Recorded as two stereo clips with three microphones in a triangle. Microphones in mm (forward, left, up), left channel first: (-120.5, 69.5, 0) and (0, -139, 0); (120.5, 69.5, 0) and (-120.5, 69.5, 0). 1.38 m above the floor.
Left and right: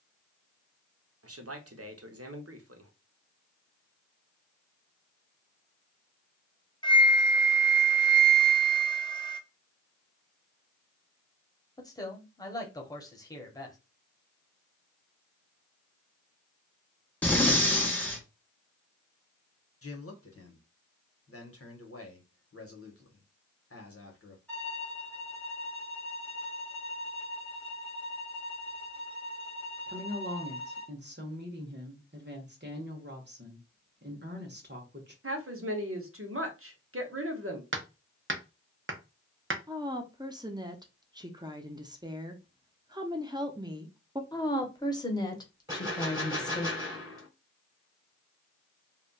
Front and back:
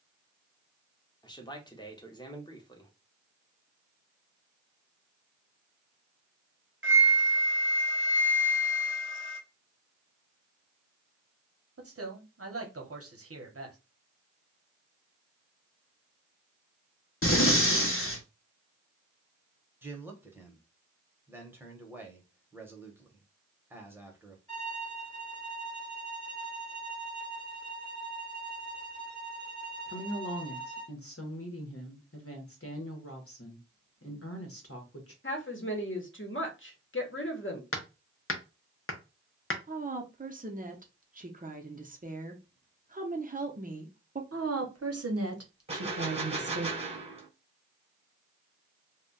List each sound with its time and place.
1.2 s a man speaking: 70° right, 0.7 m
6.8 s a flute: 170° right, 0.5 m
11.8 s a man speaking: 165° right, 0.8 m
17.2 s breathing: 35° left, 0.7 m
19.8 s a man speaking: 100° left, 0.9 m
24.5 s a violin: 165° right, 1.2 m
29.9 s a woman speaking: 20° right, 0.8 m
35.2 s a woman speaking: 35° right, 0.7 m
37.7 s hammering: 30° right, 0.5 m
39.7 s a woman speaking: 135° right, 0.6 m
44.3 s a woman speaking: 165° right, 0.8 m
45.7 s a gunshot: 130° right, 1.4 m